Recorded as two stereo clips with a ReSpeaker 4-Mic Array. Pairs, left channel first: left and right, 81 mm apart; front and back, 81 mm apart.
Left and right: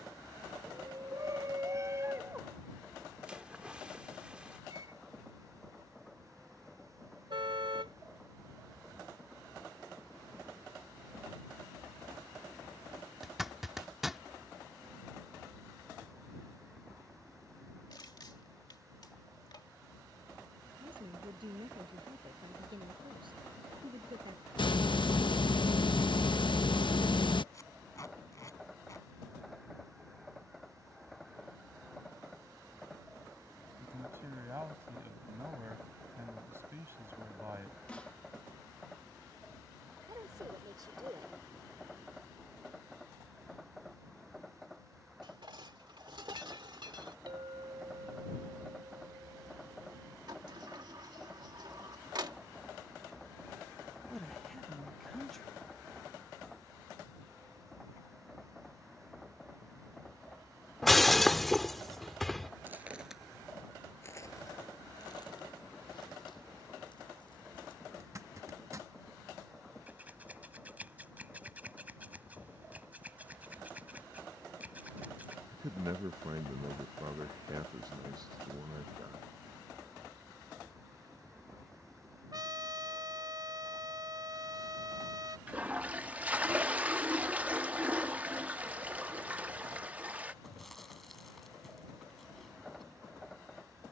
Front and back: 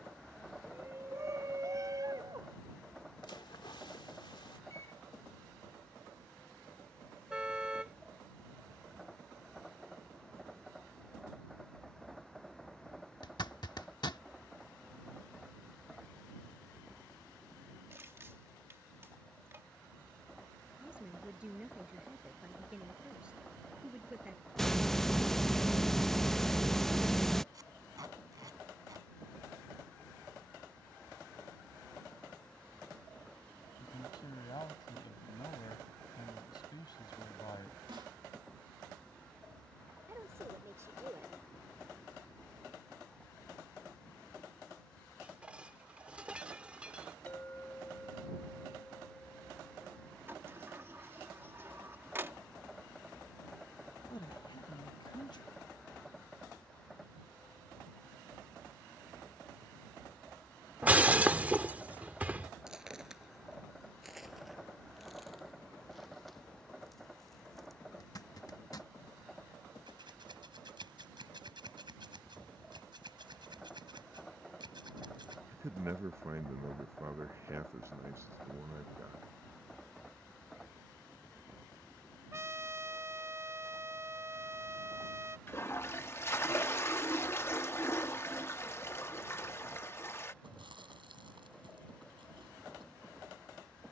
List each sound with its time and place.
0.6 s a shout: 125° right; by 2.6 s 150° right
3.2 s a splash: 15° right
4.7 s a microwave: 50° right
7.3 s a car horn: 105° right
13.2 s a zipper: 5° right
17.9 s crushing: 120° left
20.8 s a woman speaking: 105° right
24.6 s a hiss: 85° left
27.5 s tape being pulled: 140° left
33.8 s a man speaking: 30° right
37.9 s a snare drum: 165° left
40.1 s a woman speaking: 125° right
45.2 s dishes clattering: 105° right
47.3 s a clink: 70° right
50.3 s a sliding door: 120° right
54.0 s a woman speaking: 5° left
60.8 s breaking glass: 175° left
62.7 s footsteps: 110° right; by 67.8 s 85° left
68.0 s a zipper: 40° right
69.9 s scissors: 160° right
75.5 s a man speaking: 125° right
82.3 s a trumpet: 125° right
85.5 s a toilet flushing: 30° right
90.4 s chewing: straight behind